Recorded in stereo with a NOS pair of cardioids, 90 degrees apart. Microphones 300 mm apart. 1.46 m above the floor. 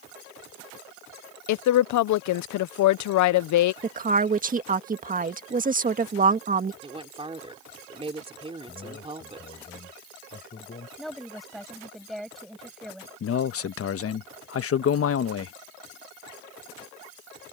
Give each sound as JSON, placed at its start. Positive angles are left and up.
{"t": 1.5, "sound": "a woman speaking", "azimuth_deg": 70}
{"t": 3.8, "sound": "a woman speaking", "azimuth_deg": -30}
{"t": 6.8, "sound": "a woman speaking", "azimuth_deg": -20}
{"t": 8.7, "sound": "a man speaking", "azimuth_deg": 30}
{"t": 11.0, "sound": "a woman speaking", "azimuth_deg": 0}
{"t": 13.2, "sound": "a man speaking", "azimuth_deg": 50}